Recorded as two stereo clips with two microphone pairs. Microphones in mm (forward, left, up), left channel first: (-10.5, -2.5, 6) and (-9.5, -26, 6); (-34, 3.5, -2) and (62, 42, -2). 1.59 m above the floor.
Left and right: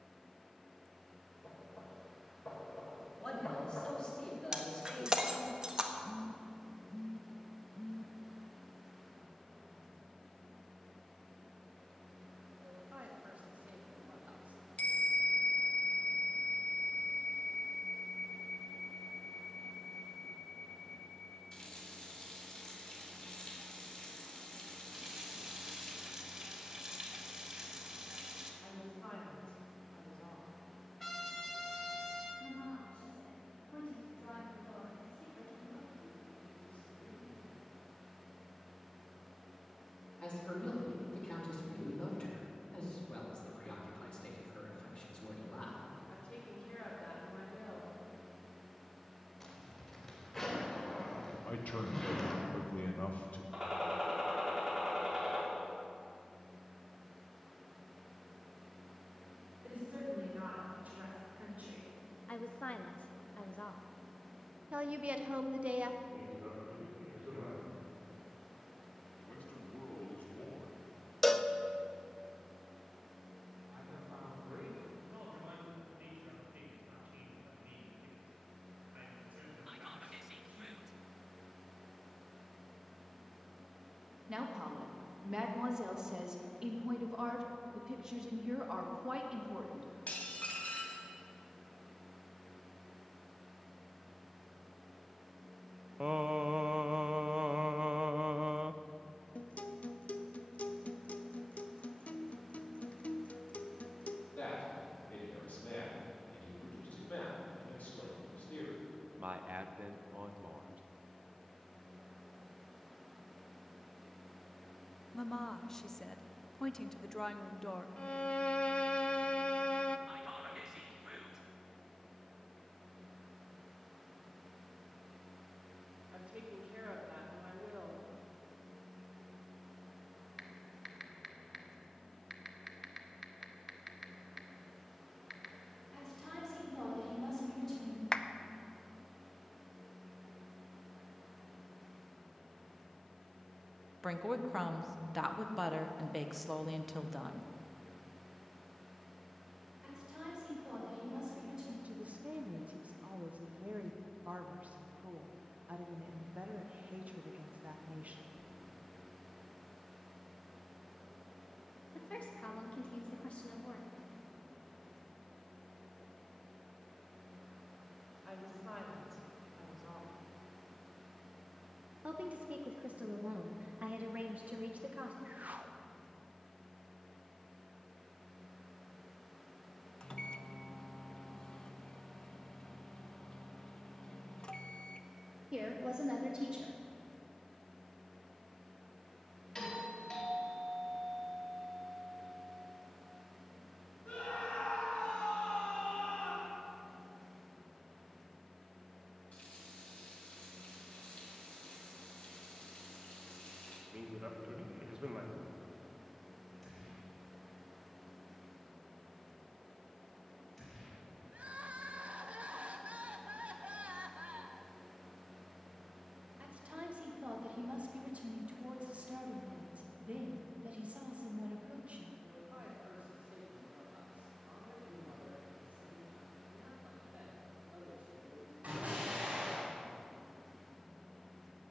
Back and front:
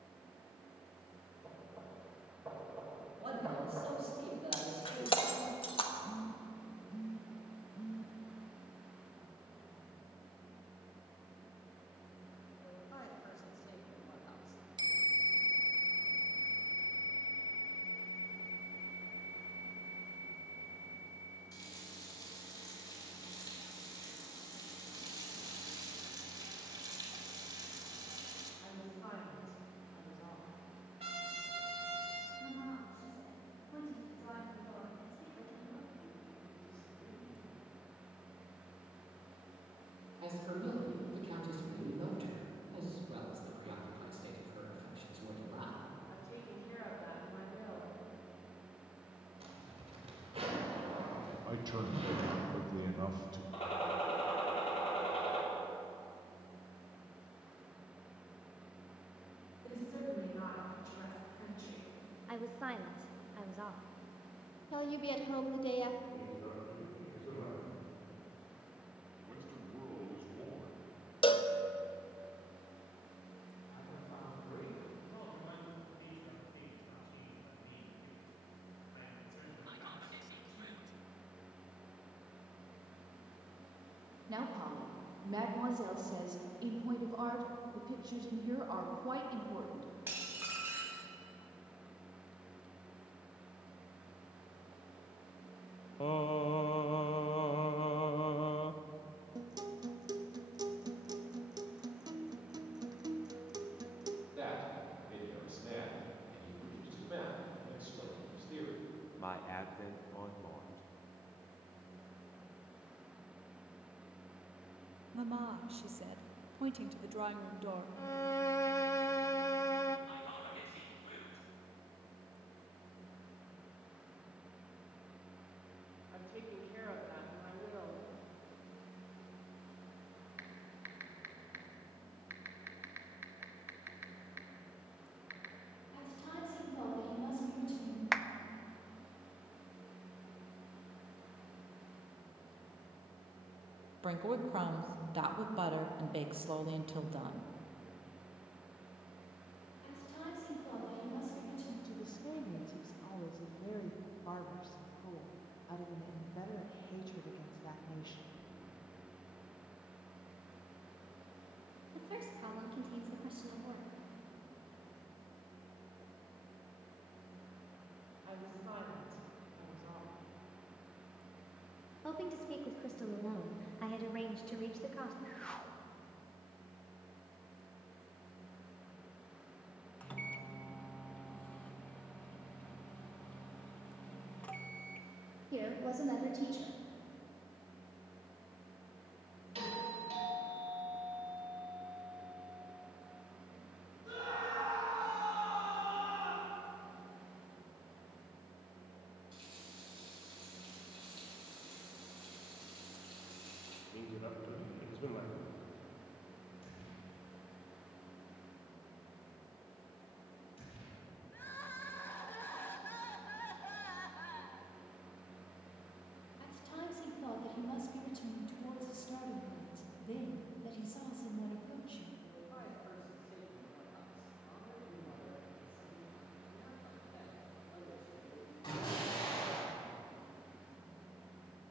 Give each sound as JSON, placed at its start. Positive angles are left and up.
{"t": 1.4, "sound": "knocking", "azimuth_deg": 95, "distance_m": 6.5}
{"t": 3.2, "sound": "a man speaking", "azimuth_deg": 40, "distance_m": 4.5}
{"t": 4.5, "sound": "breaking glass", "azimuth_deg": -145, "distance_m": 1.3}
{"t": 6.0, "sound": "a phone buzzing", "azimuth_deg": 145, "distance_m": 1.3}
{"t": 12.6, "sound": "a man speaking", "azimuth_deg": -105, "distance_m": 2.0}
{"t": 14.8, "sound": "a bell", "azimuth_deg": 65, "distance_m": 1.0}
{"t": 21.5, "sound": "a running tap", "azimuth_deg": 150, "distance_m": 3.0}
{"t": 24.9, "sound": "a running tap", "azimuth_deg": -25, "distance_m": 2.5}
{"t": 28.6, "sound": "a woman speaking", "azimuth_deg": 140, "distance_m": 3.5}
{"t": 31.0, "sound": "a trumpet", "azimuth_deg": 10, "distance_m": 2.5}
{"t": 32.4, "sound": "a woman speaking", "azimuth_deg": 130, "distance_m": 3.5}
{"t": 35.4, "sound": "a woman speaking", "azimuth_deg": 120, "distance_m": 5.5}
{"t": 40.2, "sound": "a man speaking", "azimuth_deg": 45, "distance_m": 3.5}
{"t": 46.1, "sound": "a woman speaking", "azimuth_deg": 140, "distance_m": 4.5}
{"t": 49.4, "sound": "a zipper", "azimuth_deg": 15, "distance_m": 4.0}
{"t": 51.5, "sound": "a man speaking", "azimuth_deg": 70, "distance_m": 1.1}
{"t": 53.5, "sound": "a gunshot", "azimuth_deg": -160, "distance_m": 4.0}
{"t": 59.6, "sound": "a woman speaking", "azimuth_deg": -115, "distance_m": 5.0}
{"t": 62.3, "sound": "a woman speaking", "azimuth_deg": 95, "distance_m": 0.6}
{"t": 64.7, "sound": "a woman speaking", "azimuth_deg": -125, "distance_m": 1.1}
{"t": 66.1, "sound": "a man speaking", "azimuth_deg": -120, "distance_m": 4.5}
{"t": 69.2, "sound": "a man speaking", "azimuth_deg": 90, "distance_m": 3.0}
{"t": 71.2, "sound": "a cowbell", "azimuth_deg": 170, "distance_m": 0.7}
{"t": 73.7, "sound": "a man speaking", "azimuth_deg": -140, "distance_m": 6.0}
{"t": 75.0, "sound": "a man speaking", "azimuth_deg": -110, "distance_m": 5.5}
{"t": 79.7, "sound": "whispering", "azimuth_deg": -15, "distance_m": 0.8}
{"t": 84.3, "sound": "a woman speaking", "azimuth_deg": -25, "distance_m": 2.0}
{"t": 90.1, "sound": "dishes clattering", "azimuth_deg": 85, "distance_m": 2.0}
{"t": 96.0, "sound": "singing", "azimuth_deg": -145, "distance_m": 0.5}
{"t": 99.3, "sound": "a guitar", "azimuth_deg": 65, "distance_m": 0.6}
{"t": 104.4, "sound": "a man speaking", "azimuth_deg": 95, "distance_m": 3.5}
{"t": 109.2, "sound": "a man speaking", "azimuth_deg": -95, "distance_m": 1.0}
{"t": 115.1, "sound": "a woman speaking", "azimuth_deg": 15, "distance_m": 0.8}
{"t": 118.0, "sound": "a violin", "azimuth_deg": 140, "distance_m": 0.6}
{"t": 120.1, "sound": "whispering", "azimuth_deg": -160, "distance_m": 0.8}
{"t": 126.1, "sound": "a woman speaking", "azimuth_deg": -50, "distance_m": 2.0}
{"t": 130.4, "sound": "typing on a keyboard", "azimuth_deg": 5, "distance_m": 1.1}
{"t": 135.9, "sound": "a woman speaking", "azimuth_deg": 170, "distance_m": 5.5}
{"t": 138.1, "sound": "a clap", "azimuth_deg": 110, "distance_m": 0.6}
{"t": 144.0, "sound": "a woman speaking", "azimuth_deg": 0, "distance_m": 1.1}
{"t": 149.8, "sound": "a woman speaking", "azimuth_deg": -155, "distance_m": 6.5}
{"t": 151.8, "sound": "a woman speaking", "azimuth_deg": -115, "distance_m": 0.9}
{"t": 158.3, "sound": "a splash", "azimuth_deg": 10, "distance_m": 2.5}
{"t": 161.9, "sound": "a woman speaking", "azimuth_deg": 50, "distance_m": 1.2}
{"t": 168.2, "sound": "a woman speaking", "azimuth_deg": 0, "distance_m": 3.0}
{"t": 172.0, "sound": "a woman speaking", "azimuth_deg": -75, "distance_m": 1.2}
{"t": 175.2, "sound": "a whoosh", "azimuth_deg": -75, "distance_m": 0.9}
{"t": 180.0, "sound": "a microwave", "azimuth_deg": 125, "distance_m": 0.8}
{"t": 185.5, "sound": "a woman speaking", "azimuth_deg": -30, "distance_m": 1.3}
{"t": 189.6, "sound": "a doorbell", "azimuth_deg": 25, "distance_m": 4.0}
{"t": 194.1, "sound": "a scream", "azimuth_deg": 80, "distance_m": 5.5}
{"t": 199.3, "sound": "a running tap", "azimuth_deg": 60, "distance_m": 5.5}
{"t": 203.9, "sound": "a man speaking", "azimuth_deg": -145, "distance_m": 1.8}
{"t": 206.6, "sound": "a gunshot", "azimuth_deg": 175, "distance_m": 6.0}
{"t": 211.3, "sound": "crying", "azimuth_deg": -90, "distance_m": 1.0}
{"t": 216.4, "sound": "a woman speaking", "azimuth_deg": -125, "distance_m": 2.5}
{"t": 222.2, "sound": "a man speaking", "azimuth_deg": -105, "distance_m": 4.0}
{"t": 228.6, "sound": "an explosion", "azimuth_deg": -120, "distance_m": 7.0}